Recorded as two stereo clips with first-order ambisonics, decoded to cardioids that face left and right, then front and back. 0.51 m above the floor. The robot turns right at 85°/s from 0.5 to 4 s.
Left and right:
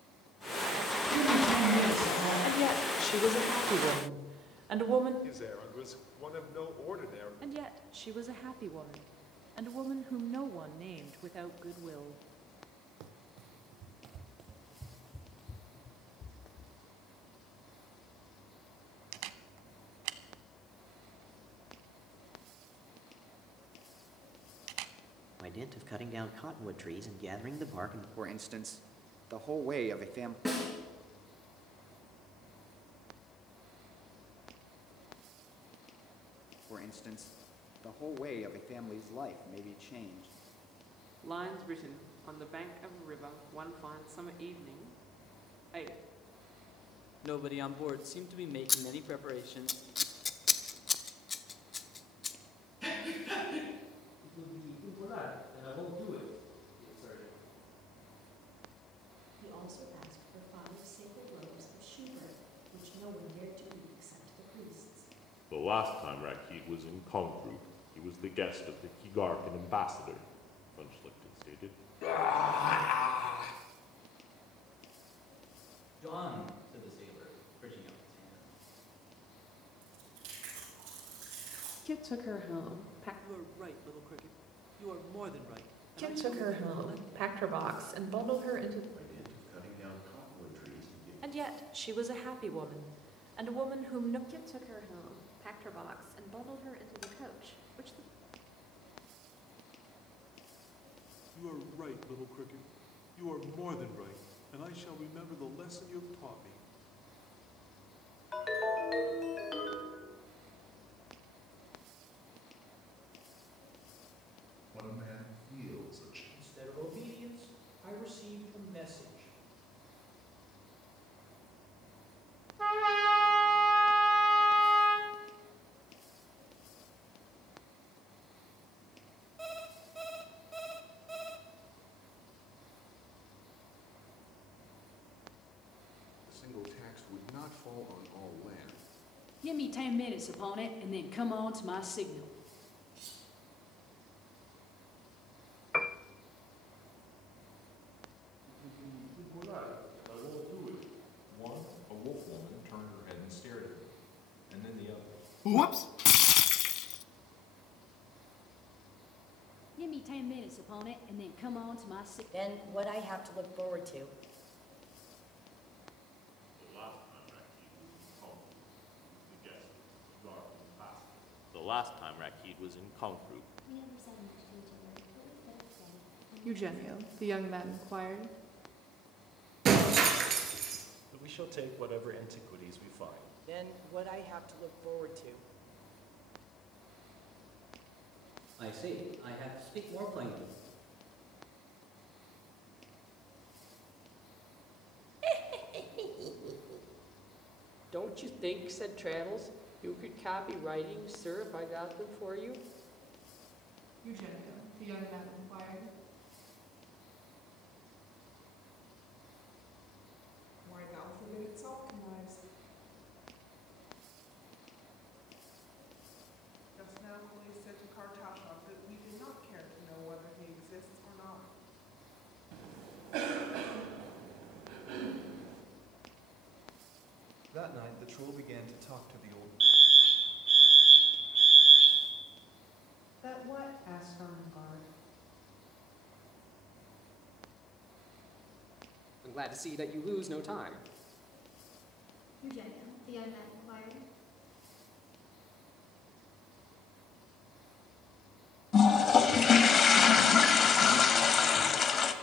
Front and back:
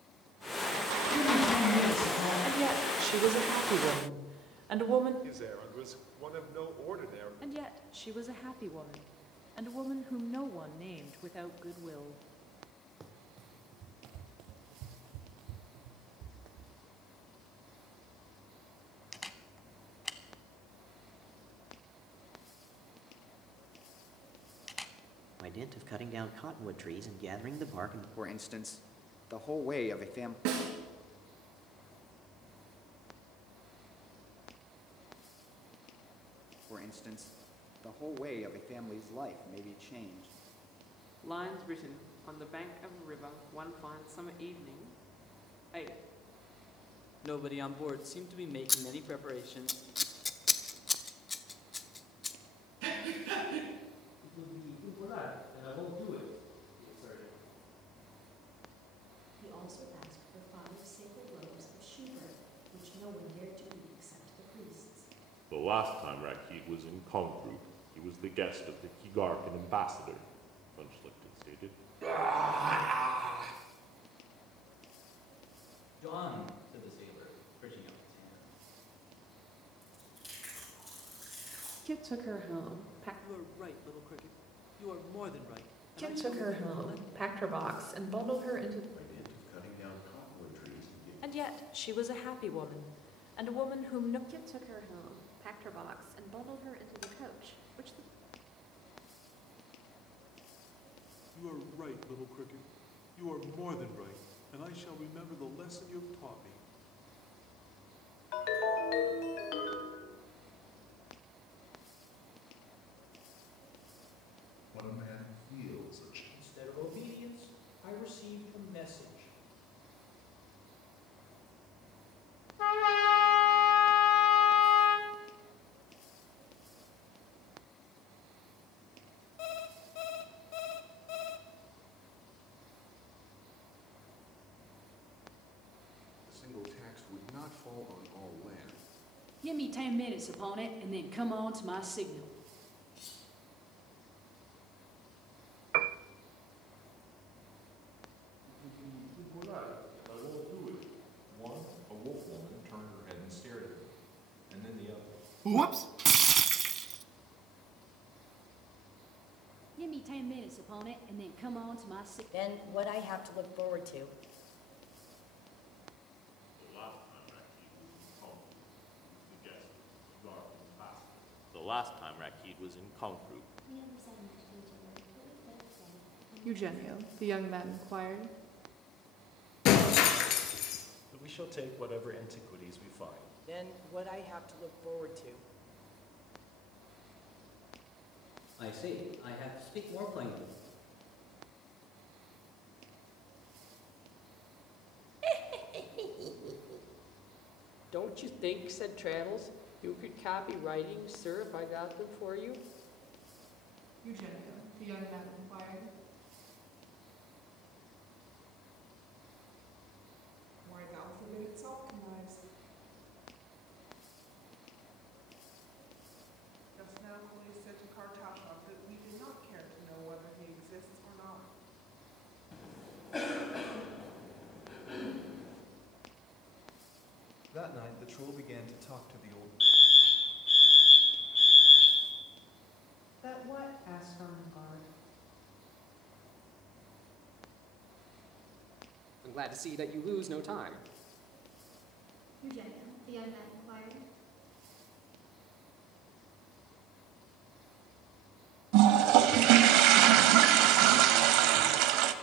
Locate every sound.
1.1 s a woman speaking: 115° right, 5.5 m; by 2.3 s 10° right, 5.5 m
2.4 s a woman speaking: 90° left, 1.1 m; by 5.1 s 135° right, 1.1 m
5.2 s a man speaking: 150° left, 1.8 m
7.4 s a woman speaking: 100° right, 0.7 m
13.0 s running footsteps: 110° right, 1.6 m; by 16.7 s 145° left, 1.8 m
19.1 s a camera shutter: 85° right, 0.7 m
25.4 s a man speaking: 155° right, 1.1 m
28.2 s a man speaking: 60° right, 0.7 m
30.4 s a snare drum: straight behind, 6 m
36.7 s a man speaking: 95° left, 0.9 m
41.2 s a woman speaking: 85° right, 1.2 m
47.2 s a man speaking: 65° left, 1.1 m
48.7 s scissors: 50° left, 0.7 m
52.8 s breathing: straight behind, 5.5 m
54.2 s a man speaking: 30° left, 4 m
59.4 s a woman speaking: 120° right, 5 m
65.5 s a man speaking: 150° left, 1.0 m
72.0 s a scream: 120° left, 4 m
76.0 s a man speaking: 15° left, 8.5 m
79.8 s chewing: 90° right, 9 m
81.8 s a woman speaking: 130° left, 1.1 m
83.2 s a man speaking: 40° right, 1.2 m
86.0 s a woman speaking: 105° right, 2 m
88.9 s a man speaking: 25° right, 7.5 m
91.2 s a woman speaking: 30° right, 1.4 m
94.3 s a woman speaking: 160° right, 1.5 m
97.0 s tapping: 30° left, 1.6 m
101.3 s a man speaking: 45° left, 1.4 m
108.3 s a ringtone: 10° left, 2.5 m
114.7 s a man speaking: 5° right, 8 m
116.3 s a man speaking: 10° right, 8 m
122.6 s a trumpet: 10° right, 4.5 m
129.4 s an alarm clock: 10° right, 1.7 m
136.3 s a man speaking: 90° left, 2 m
139.4 s a woman speaking: 115° left, 1.3 m
142.9 s cutlery clinking: 60° right, 5.5 m
145.7 s a piano: 175° left, 0.5 m
148.5 s a man speaking: 140° right, 4 m
151.3 s a man speaking: 105° left, 4 m
155.4 s breaking glass: 120° left, 0.6 m
159.8 s a woman speaking: 125° left, 0.7 m
162.3 s a woman speaking: 5° right, 1.7 m
166.6 s a man speaking: 35° right, 5 m
171.5 s a man speaking: 80° left, 0.9 m
173.7 s a woman speaking: 85° left, 3.5 m
176.4 s a woman speaking: 150° right, 0.8 m
179.7 s breaking glass: 35° right, 2.5 m
181.1 s a man speaking: 85° right, 1.9 m
183.5 s a woman speaking: 95° right, 1.3 m
188.6 s a man speaking: 45° right, 6 m
195.2 s laughter: 130° right, 2 m
197.9 s a woman speaking: 5° right, 1.5 m
204.0 s a woman speaking: 135° right, 5 m
210.7 s a woman speaking: 145° left, 5 m
216.8 s a woman speaking: 150° left, 4 m
222.5 s a cough: 75° right, 2.5 m
227.5 s a man speaking: 65° right, 2 m
229.6 s a fire alarm: 65° right, 2.0 m
233.2 s a woman speaking: 40° left, 3.5 m
239.2 s a man speaking: 170° right, 1.1 m
242.4 s a woman speaking: 140° left, 7.5 m
248.7 s a toilet flushing: 160° left, 1.0 m